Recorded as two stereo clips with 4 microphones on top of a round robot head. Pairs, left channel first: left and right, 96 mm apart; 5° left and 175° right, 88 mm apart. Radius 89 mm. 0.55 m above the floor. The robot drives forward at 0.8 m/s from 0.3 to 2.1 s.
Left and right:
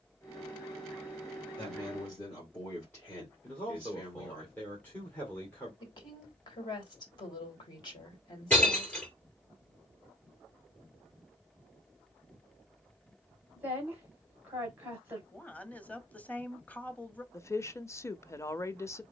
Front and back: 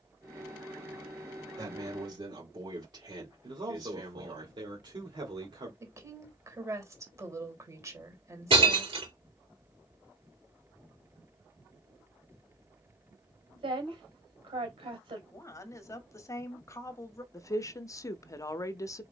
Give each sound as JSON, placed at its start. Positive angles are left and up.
{"t": 1.6, "sound": "a man speaking", "azimuth_deg": 160, "distance_m": 2.5}
{"t": 3.4, "sound": "a man speaking", "azimuth_deg": 165, "distance_m": 1.9}
{"t": 5.8, "sound": "a woman speaking", "azimuth_deg": 130, "distance_m": 3.0}
{"t": 8.5, "sound": "breaking glass", "azimuth_deg": 170, "distance_m": 4.0}
{"t": 13.6, "sound": "a woman speaking", "azimuth_deg": -165, "distance_m": 2.5}
{"t": 15.3, "sound": "a woman speaking", "azimuth_deg": 25, "distance_m": 1.2}
{"t": 17.3, "sound": "a woman speaking", "azimuth_deg": 40, "distance_m": 0.8}